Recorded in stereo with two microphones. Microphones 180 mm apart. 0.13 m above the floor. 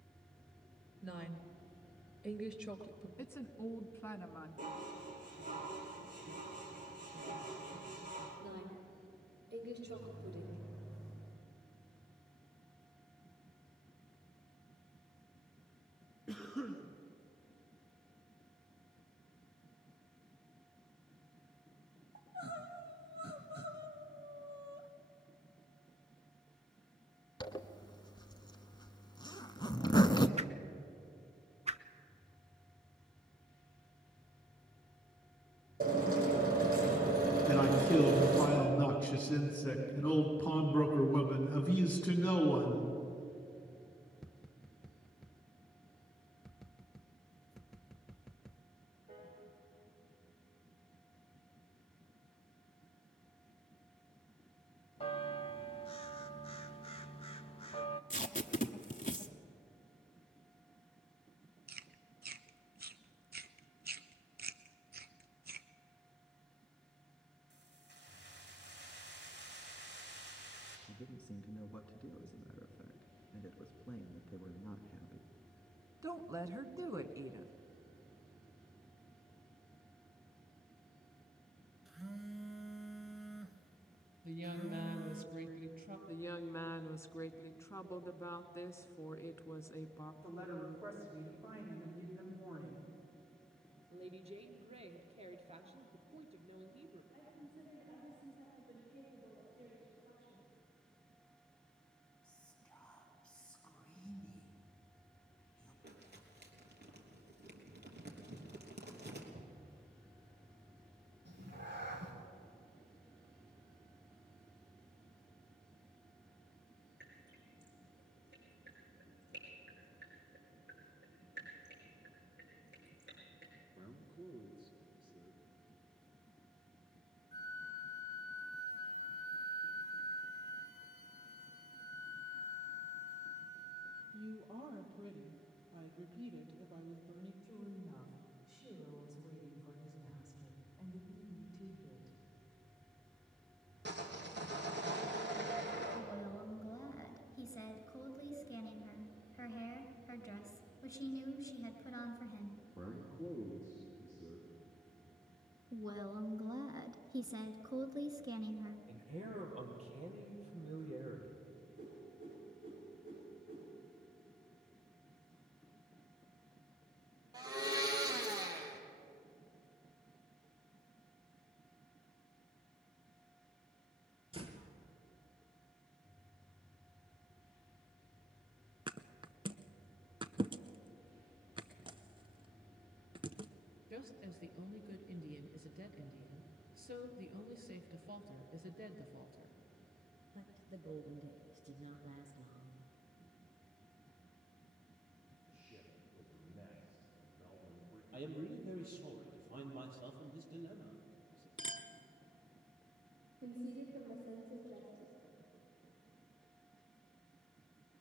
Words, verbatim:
Nine. English chocolate. It's an old planner, man. Nine. English chocolate pudding. Insect, an old pawnbroker woman of use to no one. They didn't seem to know what to do, as a matter of fact, and it was plain that they were not happy. Don't let her do it, Edith. The young man was greatly troubled. The young man was greatly troubled about this, for it was a pop. The letter requested me to find him and give them warning. Lady Jane Grey had carried fashion to the point of knowing Hebrew. I considered ever since I had been capable of carrying fashion. Stop screaming. You are pretty. I'd repeat it if I was burning. True enough, Shiro was waiting for his master, and agreed to it. Well, I'm glad, he said, coldly scanning her. Her hair, her dress, which he knew she had put on for him. Brown clothes, he said. Well, I'm glad, he said, coldly scanning her. An air of uncanny familiarity. Just as the only good Indian is a dead Indian, so the only safe defaulter is a dead defaulter. But the golden days did not last long. The ship was next. I am really very sorry to find myself in this dilemma. Conceded from the sense of justice.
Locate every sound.
1.0 s a woman speaking: 5° right (ahead or behind), 1.7 m
3.2 s a woman speaking: 15° left (ahead or behind), 1.2 m
4.6 s dishes clattering: 45° right (ahead or behind), 6.5 m
8.4 s a woman speaking: 70° right (ahead or behind), 4 m
9.8 s a microwave: centre (ahead or behind), 5.5 m
16.3 s a cough: centre (ahead or behind), 1.7 m
22.1 s crying: 70° right (ahead or behind), 2.0 m
27.4 s a zipper: 25° left (ahead or behind), 0.8 m
30.4 s a whoosh: 35° right (ahead or behind), 0.6 m
35.8 s a drill: 50° right (ahead or behind), 5 m
37.5 s a man speaking: 10° left (ahead or behind), 5 m
44.2 s tapping: centre (ahead or behind), 0.6 m
49.1 s a piano: 50° right (ahead or behind), 7.5 m
55.0 s a bell: 35° left (ahead or behind), 0.6 m
58.1 s tape being pulled: 45° left (ahead or behind), 0.9 m
61.7 s chewing: 60° right (ahead or behind), 0.6 m
67.5 s keys jangling: 80° right, 5 m
70.9 s a man speaking: 5° left (ahead or behind), 1.2 m
76.0 s a woman speaking: 20° right (ahead or behind), 1.0 m
81.8 s a phone buzzing: centre (ahead or behind), 1.1 m
84.2 s a woman speaking: 55° right (ahead or behind), 3 m
86.1 s a woman speaking: 15° left (ahead or behind), 1.2 m
90.2 s a woman speaking: 10° right (ahead or behind), 9 m
93.9 s a woman speaking: 35° right (ahead or behind), 1.8 m
97.1 s a woman speaking: 55° right (ahead or behind), 8.5 m
102.2 s whispering: 5° left (ahead or behind), 7 m
105.8 s crumpling: 65° right (ahead or behind), 3 m
109.3 s a cupboard door: 45° right (ahead or behind), 1.8 m
111.2 s a cat meowing: 70° right (ahead or behind), 3.5 m
117.0 s dripping: 75° right (ahead or behind), 5.5 m
123.8 s a man speaking: 25° right (ahead or behind), 3 m
127.3 s a flute: 70° right (ahead or behind), 3.5 m
134.1 s a woman speaking: 30° right (ahead or behind), 3 m
137.4 s a woman speaking: centre (ahead or behind), 6.5 m
143.8 s sawing: 80° right, 3 m
145.9 s a woman speaking: 20° left (ahead or behind), 2.5 m
152.8 s a man speaking: 15° right (ahead or behind), 4.5 m
155.7 s a woman speaking: 20° right (ahead or behind), 1.4 m
158.9 s a man speaking: 40° right (ahead or behind), 4.5 m
161.8 s a whoosh: 50° right (ahead or behind), 9 m
167.3 s a blender: 20° right (ahead or behind), 2.5 m
174.3 s a door slam: 30° right (ahead or behind), 2 m
178.9 s a thud: 30° right (ahead or behind), 0.6 m
183.9 s a woman speaking: 55° right (ahead or behind), 2.5 m
190.3 s a woman speaking: 40° right (ahead or behind), 1.8 m
195.5 s a man speaking: 5° right (ahead or behind), 4.5 m
198.1 s a man speaking: 55° right (ahead or behind), 5 m
201.6 s a clink: 30° left (ahead or behind), 1.4 m
203.4 s a woman speaking: 50° right (ahead or behind), 5.5 m